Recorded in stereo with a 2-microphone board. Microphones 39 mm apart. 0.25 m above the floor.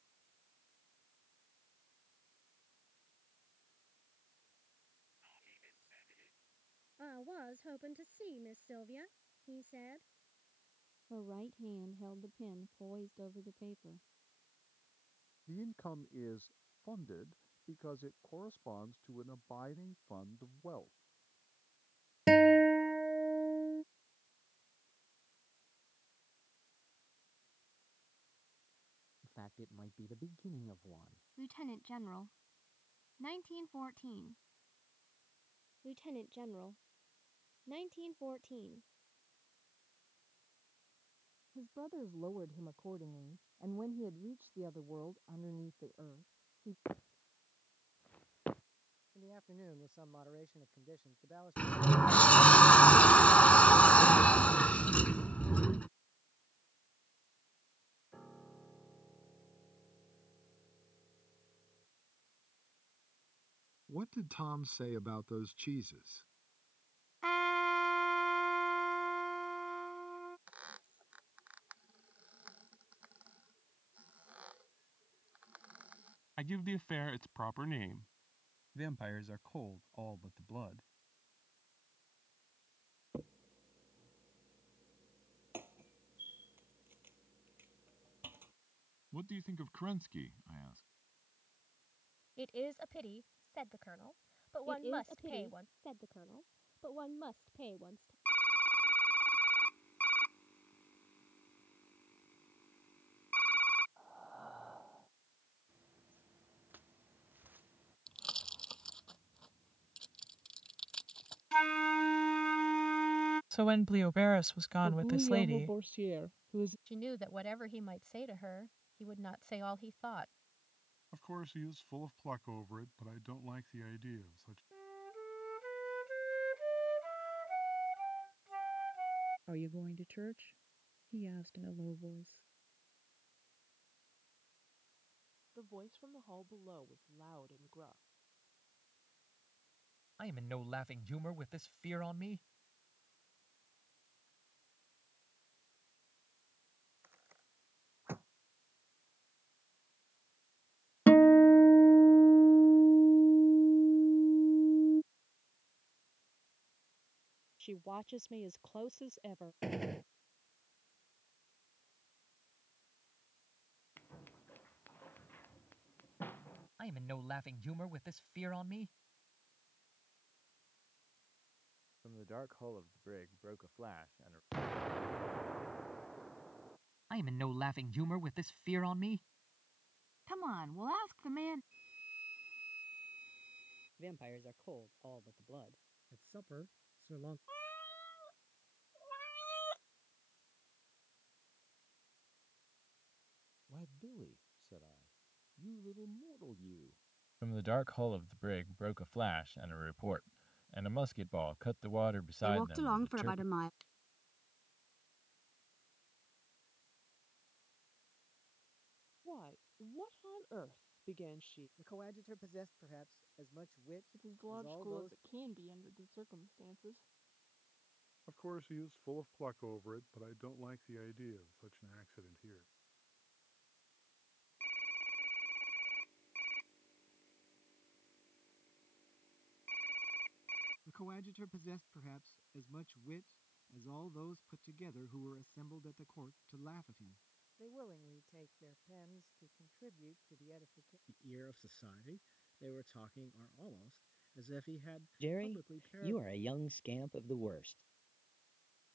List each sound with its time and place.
5.2 s whispering: 55° right (ahead or behind)
7.0 s a woman speaking: 50° right (ahead or behind)
11.1 s a woman speaking: 30° right (ahead or behind)
15.5 s a man speaking: 55° left (ahead or behind)
22.3 s a guitar: 10° right (ahead or behind)
29.2 s a man speaking: 55° left (ahead or behind)
31.4 s a woman speaking: 45° left (ahead or behind)
35.8 s a woman speaking: 15° right (ahead or behind)
41.5 s a woman speaking: 65° right (ahead or behind)
46.9 s footsteps: 55° left (ahead or behind); by 48.6 s 35° left (ahead or behind)
49.1 s a man speaking: 25° right (ahead or behind)
51.6 s a sliding door: 45° left (ahead or behind)
58.1 s a piano: centre (ahead or behind)
63.9 s a man speaking: 45° right (ahead or behind)
67.2 s a trumpet: 10° left (ahead or behind)
70.5 s a squeak: 45° right (ahead or behind)
76.4 s a man speaking: 35° left (ahead or behind)
78.8 s a man speaking: 5° right (ahead or behind)
83.1 s a crack: 80° right
89.1 s a man speaking: 45° right (ahead or behind)
92.4 s a woman speaking: 25° left (ahead or behind)
94.7 s a woman speaking: 35° left (ahead or behind)
98.2 s typing on a keyboard: 60° left (ahead or behind)
104.0 s breathing: 10° right (ahead or behind)
105.7 s footsteps: 65° right (ahead or behind); by 108.0 s 60° right (ahead or behind)
108.1 s a pop: 20° left (ahead or behind)
111.5 s a flute: 25° left (ahead or behind)
113.5 s a woman speaking: 25° right (ahead or behind)
114.8 s a woman speaking: 55° right (ahead or behind)
116.9 s a woman speaking: 20° left (ahead or behind)
121.1 s a man speaking: 10° right (ahead or behind)
124.7 s a flute: 20° right (ahead or behind)
129.5 s a woman speaking: 60° right (ahead or behind)
135.6 s a woman speaking: 35° right (ahead or behind)
140.2 s a man speaking: 15° right (ahead or behind)
147.0 s a rattle: 90° right
151.1 s a guitar: 60° left (ahead or behind)
157.6 s a woman speaking: 20° right (ahead or behind)
159.6 s a gunshot: centre (ahead or behind)
164.0 s scissors: 65° left (ahead or behind)
166.8 s a man speaking: 20° right (ahead or behind)
172.0 s a man speaking: 55° right (ahead or behind)
174.5 s an explosion: centre (ahead or behind)
177.1 s a man speaking: 30° right (ahead or behind)
180.3 s a woman speaking: 55° right (ahead or behind)
181.7 s a violin: 40° right (ahead or behind)
184.0 s a man speaking: 55° right (ahead or behind)
186.1 s a man speaking: 70° right (ahead or behind)
187.5 s a cat meowing: 70° left (ahead or behind)
193.7 s a man speaking: 5° right (ahead or behind)
197.4 s a man speaking: 15° left (ahead or behind)
202.4 s a woman speaking: 10° left (ahead or behind)
203.8 s a finger snap: 5° right (ahead or behind)
209.2 s a woman speaking: 30° left (ahead or behind)
211.8 s a man speaking: 25° left (ahead or behind)
214.1 s a woman speaking: 55° right (ahead or behind)
218.3 s a man speaking: 10° left (ahead or behind)
224.6 s typing on a keyboard: 75° left (ahead or behind)
230.9 s a man speaking: 50° left (ahead or behind)
237.6 s a man speaking: 5° left (ahead or behind)
241.1 s a man speaking: 25° left (ahead or behind)
245.2 s a man speaking: 40° left (ahead or behind)